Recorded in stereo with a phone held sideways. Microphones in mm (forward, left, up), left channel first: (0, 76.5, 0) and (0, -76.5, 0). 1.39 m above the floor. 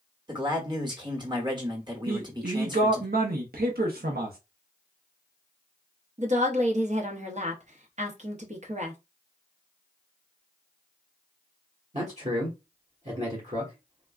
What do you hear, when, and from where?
0.3 s a man speaking: 30° right (ahead or behind), 1.0 m
2.1 s a man speaking: 85° right, 0.6 m
6.2 s a woman speaking: 50° right (ahead or behind), 0.7 m
11.9 s a man speaking: 45° right (ahead or behind), 1.1 m